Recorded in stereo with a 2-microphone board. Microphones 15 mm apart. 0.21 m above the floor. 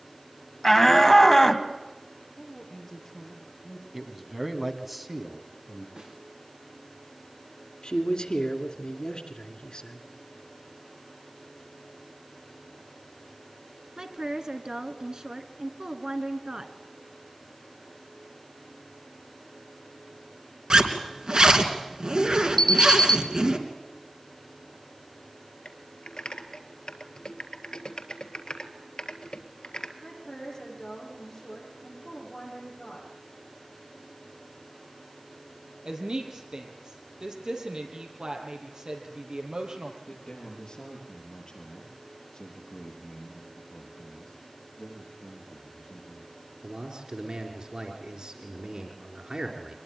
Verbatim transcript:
Ah! It was very like a seal. She was here with me yesterday, he said. My prayers are dull and short and full of wandering thought. My prayers are dull and short and full of wandering thought. As Nietzsche thinks, this dissonant E-flat may be said to be the emotional condition. And beside me, my child, said the grave man before the very careful. Loss to the man whose life is, in the main, on the higher plane.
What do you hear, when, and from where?
0.6 s a shout: 15° left (ahead or behind), 1.6 m
2.4 s a woman speaking: 25° left (ahead or behind), 5.5 m
3.9 s a man speaking: 10° right (ahead or behind), 2 m
6.0 s a snare drum: 70° right (ahead or behind), 8 m
7.8 s a man speaking: 65° left (ahead or behind), 2.5 m
14.0 s a woman speaking: 55° right (ahead or behind), 2 m
20.7 s a zipper: 60° right (ahead or behind), 2.5 m
22.6 s an alarm: 45° left (ahead or behind), 1.3 m
25.6 s typing on a keyboard: 65° left (ahead or behind), 1.7 m
30.0 s a woman speaking: 25° left (ahead or behind), 9.5 m
35.9 s a woman speaking: 60° right (ahead or behind), 4.5 m
40.1 s a man speaking: 50° left (ahead or behind), 6 m
46.6 s a man speaking: 55° right (ahead or behind), 3.5 m